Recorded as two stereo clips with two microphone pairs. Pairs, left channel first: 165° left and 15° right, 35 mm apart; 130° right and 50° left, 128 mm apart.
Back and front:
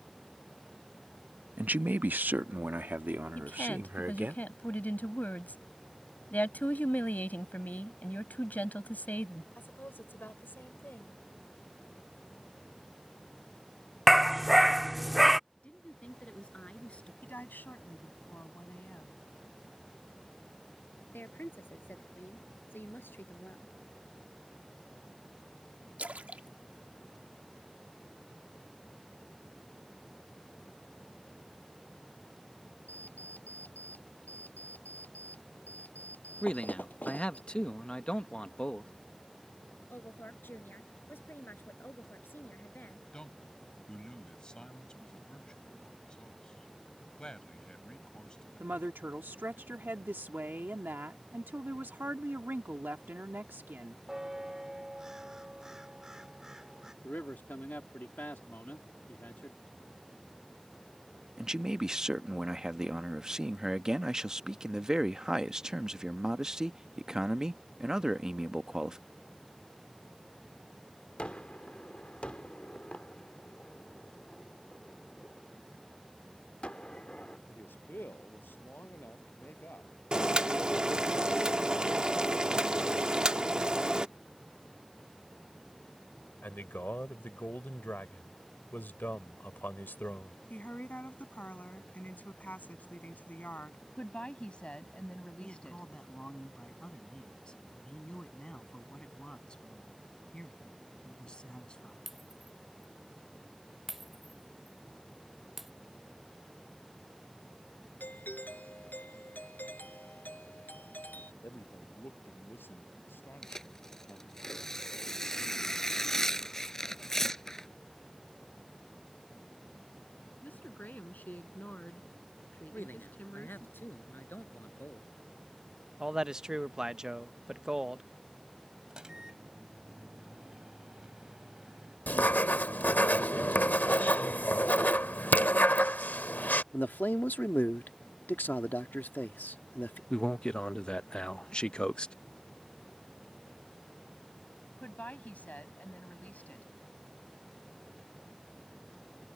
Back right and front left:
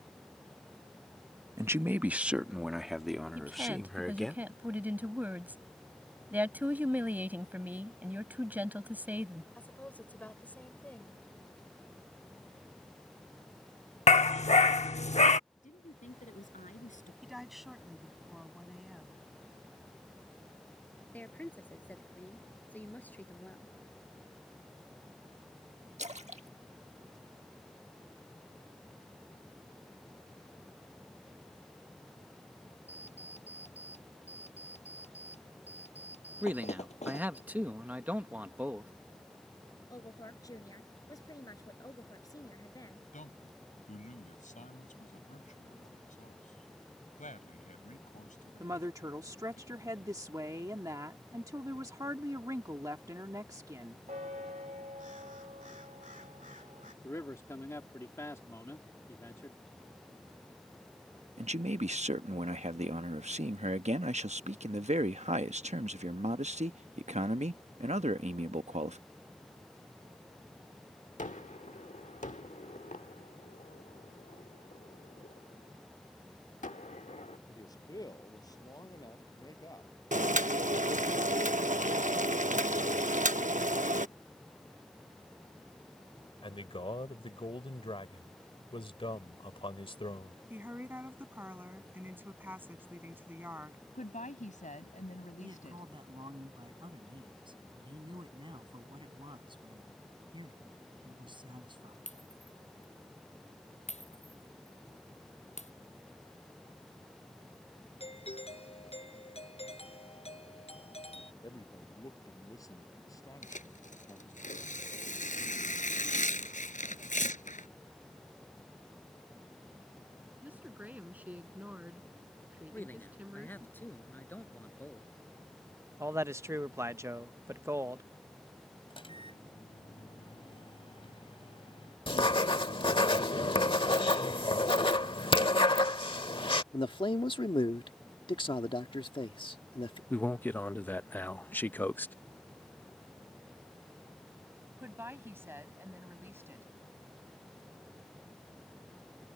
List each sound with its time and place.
1.6 s a man speaking: 10° right; by 4.3 s 45° right
3.4 s a woman speaking: 125° left
9.6 s a woman speaking: 155° left
14.1 s a dog barking: 110° right
15.6 s a woman speaking: 140° right
17.2 s a woman speaking: 140° left
21.1 s a woman speaking: 155° left
26.0 s a splash: 30° left
32.9 s an alarm clock: 160° right
36.4 s a man speaking: 125° left
39.9 s a woman speaking: 170° left
43.1 s a man speaking: 130° right
48.6 s a woman speaking: 10° right
54.1 s a bell: 55° left
57.0 s a man speaking: 165° left
61.4 s a man speaking: 55° left
71.2 s a gunshot: 140° right
77.5 s a man speaking: 170° left
80.1 s boiling: 50° left
86.4 s a man speaking: 175° right
90.5 s a woman speaking: 125° left
94.0 s a woman speaking: 140° right
95.4 s a man speaking: 100° left
102.1 s breaking glass: 105° right
108.0 s a doorbell: 165° right
111.4 s a man speaking: 165° left
113.4 s tearing paper: 120° right
120.4 s a woman speaking: 130° left
122.7 s a man speaking: 155° left
126.0 s a man speaking: 25° left
128.9 s a microwave: 85° right
132.1 s writing: 175° right
136.7 s a man speaking: 175° right
140.1 s a man speaking: 170° left
144.8 s a woman speaking: 120° left